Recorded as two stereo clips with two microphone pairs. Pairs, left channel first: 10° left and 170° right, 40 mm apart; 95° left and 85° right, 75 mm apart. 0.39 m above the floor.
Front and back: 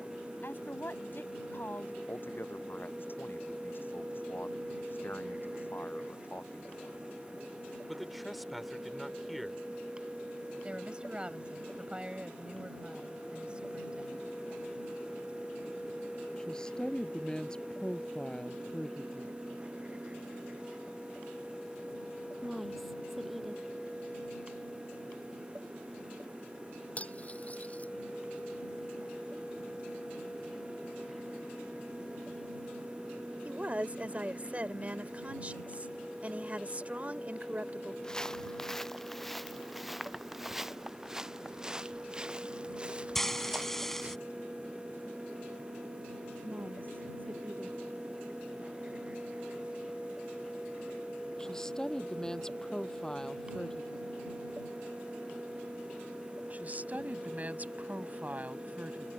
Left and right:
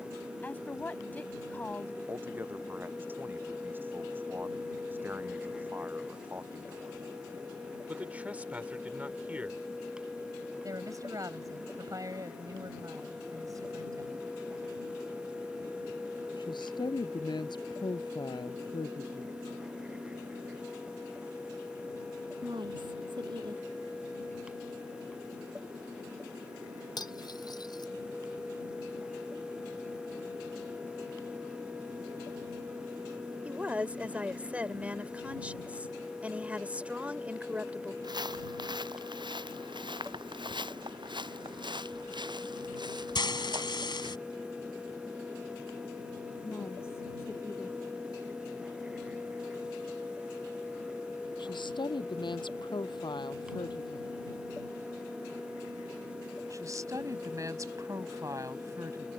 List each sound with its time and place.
0.4 s a woman speaking: 30° left
2.1 s a man speaking: 20° right
7.9 s a man speaking: 80° right
10.6 s a woman speaking: 110° right
16.4 s a woman speaking: 85° left
22.4 s a woman speaking: 80° right
27.0 s cutlery clinking: 65° left
33.5 s a woman speaking: 145° right
38.0 s footsteps: 60° right; by 44.1 s 110° right
43.1 s frying: 95° left
46.4 s a woman speaking: 155° left
51.4 s a woman speaking: 90° left
56.5 s a woman speaking: 125° right